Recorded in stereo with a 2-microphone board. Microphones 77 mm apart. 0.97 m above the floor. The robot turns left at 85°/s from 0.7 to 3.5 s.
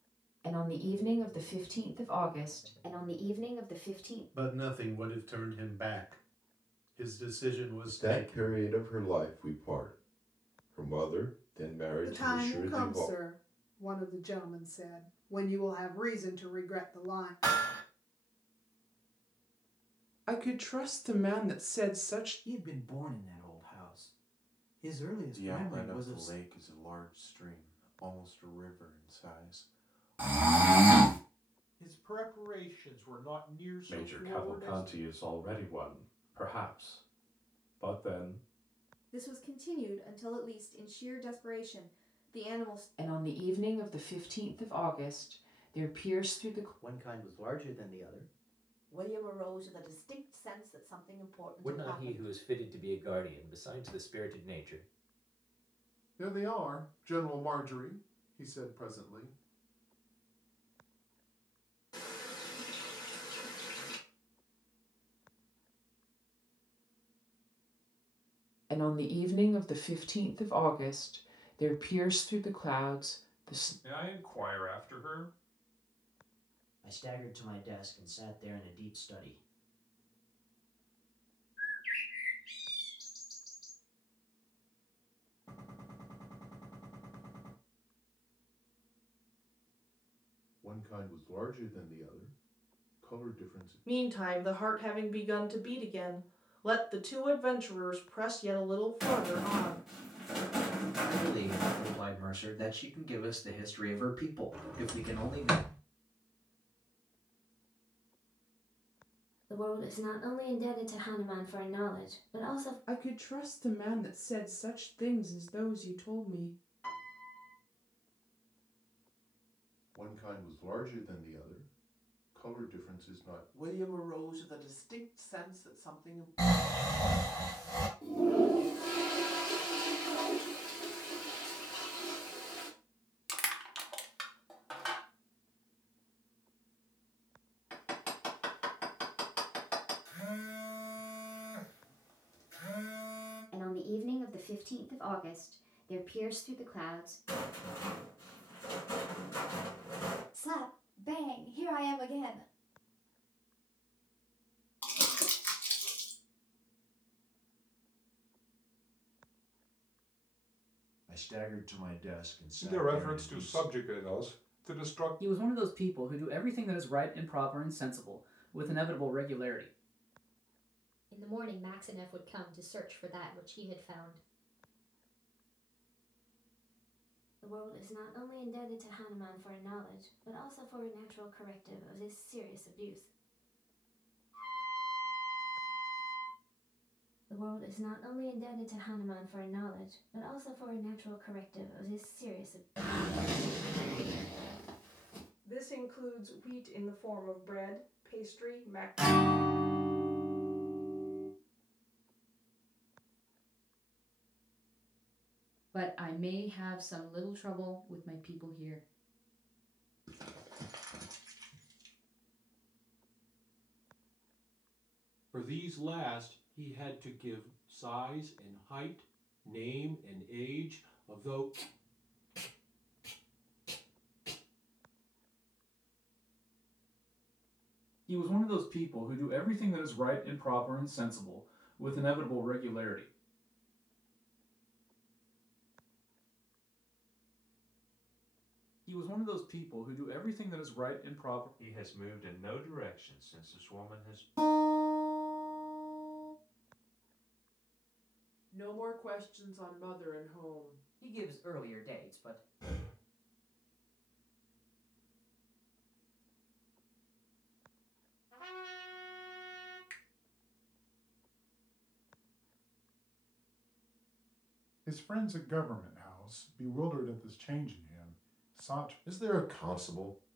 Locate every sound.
0.4 s a woman speaking: 35° right, 1.9 m; by 2.7 s 150° left, 1.9 m
2.8 s a woman speaking: 150° right, 0.8 m; by 4.2 s 150° left, 0.8 m
4.3 s a man speaking: 35° right (ahead or behind), 0.8 m
7.9 s a man speaking: 45° left (ahead or behind), 1.6 m
12.1 s a woman speaking: 50° left (ahead or behind), 0.6 m
17.4 s hammering: 50° left (ahead or behind), 1.7 m
20.3 s a woman speaking: 5° right (ahead or behind), 0.6 m
22.4 s a man speaking: 60° left (ahead or behind), 1.1 m
25.3 s a man speaking: 60° left (ahead or behind), 1.0 m
30.2 s snoring: 25° right (ahead or behind), 0.7 m
31.8 s a man speaking: 60° left (ahead or behind), 0.9 m
33.9 s a man speaking: 40° left (ahead or behind), 1.1 m
39.1 s a woman speaking: 75° left (ahead or behind), 1.4 m
43.0 s a woman speaking: 75° left (ahead or behind), 1.3 m
46.8 s a man speaking: 25° left (ahead or behind), 0.7 m
48.9 s a woman speaking: 65° left (ahead or behind), 1.5 m
51.6 s a man speaking: 50° right (ahead or behind), 0.7 m
53.9 s a splash: 5° left (ahead or behind), 1.1 m
56.2 s a man speaking: 35° left (ahead or behind), 0.7 m
61.9 s a running tap: 55° left (ahead or behind), 0.8 m
68.7 s a woman speaking: 60° left (ahead or behind), 0.6 m
73.8 s a man speaking: 35° left (ahead or behind), 2.0 m
76.8 s a man speaking: 65° left (ahead or behind), 1.8 m
81.6 s a bird: 5° left (ahead or behind), 1.2 m
85.5 s a gunshot: 55° left (ahead or behind), 1.2 m
90.6 s a man speaking: 55° left (ahead or behind), 1.3 m
93.9 s a woman speaking: 5° left (ahead or behind), 0.9 m
99.0 s a rattle: 5° right (ahead or behind), 0.8 m
101.0 s a man speaking: 65° left (ahead or behind), 1.7 m
104.5 s a sliding door: 5° right (ahead or behind), 0.6 m
109.5 s a woman speaking: 65° left (ahead or behind), 1.2 m
112.9 s a woman speaking: 45° left (ahead or behind), 0.6 m
116.8 s a piano: 20° left (ahead or behind), 0.8 m
120.0 s a man speaking: 70° left (ahead or behind), 1.9 m
123.5 s a woman speaking: 50° left (ahead or behind), 1.3 m
126.4 s snoring: 50° left (ahead or behind), 1.9 m
128.0 s a toilet flushing: 60° left (ahead or behind), 1.4 m
133.3 s crushing: centre (ahead or behind), 0.6 m
137.7 s hammering: 20° left (ahead or behind), 1.3 m
140.1 s a phone buzzing: 45° left (ahead or behind), 1.0 m
143.5 s a woman speaking: 25° left (ahead or behind), 0.7 m
147.3 s a rattle: 35° left (ahead or behind), 2.0 m
150.3 s a woman speaking: 65° left (ahead or behind), 1.5 m
154.8 s crumpling: 25° left (ahead or behind), 0.6 m
161.1 s a man speaking: 40° right (ahead or behind), 0.9 m
162.6 s a man speaking: 10° left (ahead or behind), 0.8 m
165.2 s a man speaking: 35° right (ahead or behind), 0.6 m
171.1 s a woman speaking: 50° right (ahead or behind), 0.5 m
177.4 s a woman speaking: 75° left (ahead or behind), 1.8 m
184.3 s a trumpet: 85° left, 1.5 m
187.3 s a woman speaking: 45° left (ahead or behind), 1.0 m
192.8 s a zipper: 25° left (ahead or behind), 1.2 m
195.4 s a woman speaking: 50° left (ahead or behind), 0.8 m
199.0 s a guitar: 10° right (ahead or behind), 0.6 m
205.7 s a woman speaking: 15° right (ahead or behind), 0.6 m
210.1 s crumpling: 55° right (ahead or behind), 0.5 m
215.3 s a man speaking: 20° right (ahead or behind), 0.7 m
221.5 s tape being pulled: 50° left (ahead or behind), 1.3 m
228.1 s a man speaking: 55° left (ahead or behind), 1.1 m
238.9 s a man speaking: 50° left (ahead or behind), 0.5 m
241.6 s a man speaking: 40° left (ahead or behind), 1.2 m
244.4 s a guitar: 35° right (ahead or behind), 0.9 m
248.5 s a woman speaking: 30° left (ahead or behind), 0.9 m
251.0 s a man speaking: 45° left (ahead or behind), 0.8 m
252.6 s breathing: 55° left (ahead or behind), 0.6 m
258.3 s a trumpet: 65° left (ahead or behind), 0.9 m
259.9 s a finger snap: 20° left (ahead or behind), 0.7 m
264.9 s a man speaking: 10° left (ahead or behind), 0.8 m
269.1 s a man speaking: 5° right (ahead or behind), 0.7 m